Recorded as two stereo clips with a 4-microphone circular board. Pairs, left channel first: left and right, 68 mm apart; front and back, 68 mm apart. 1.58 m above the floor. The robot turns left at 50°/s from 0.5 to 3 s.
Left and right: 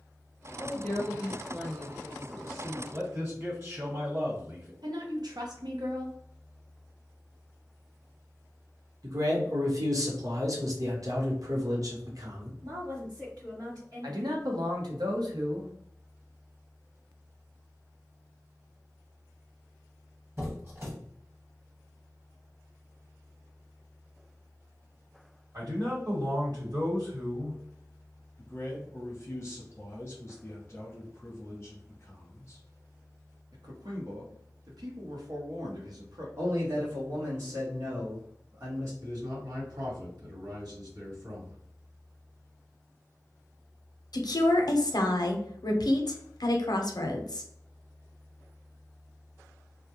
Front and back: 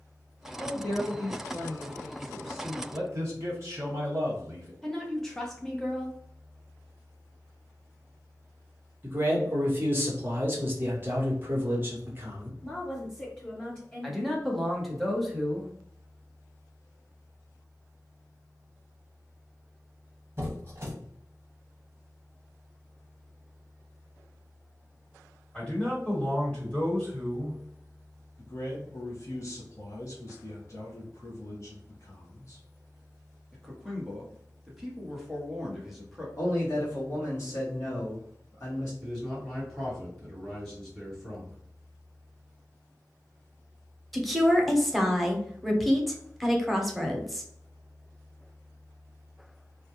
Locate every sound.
0.6 s a woman speaking: 40° left, 0.7 m; by 2.8 s 70° right, 0.7 m
2.9 s a man speaking: 130° right, 1.2 m; by 4.7 s 135° right, 1.2 m
4.8 s a woman speaking: 85° right, 0.6 m
9.0 s a man speaking: 120° right, 0.9 m
12.6 s a woman speaking: 60° right, 1.4 m
14.0 s a man speaking: 90° right, 0.7 m
20.4 s a squeak: 135° right, 1.4 m
25.5 s a man speaking: 70° right, 1.5 m
28.4 s a man speaking: 30° left, 0.6 m
33.5 s a man speaking: 95° right, 0.8 m
36.4 s a man speaking: 50° right, 0.8 m
39.0 s a man speaking: 85° right, 1.4 m
44.1 s a woman speaking: 90° left, 0.6 m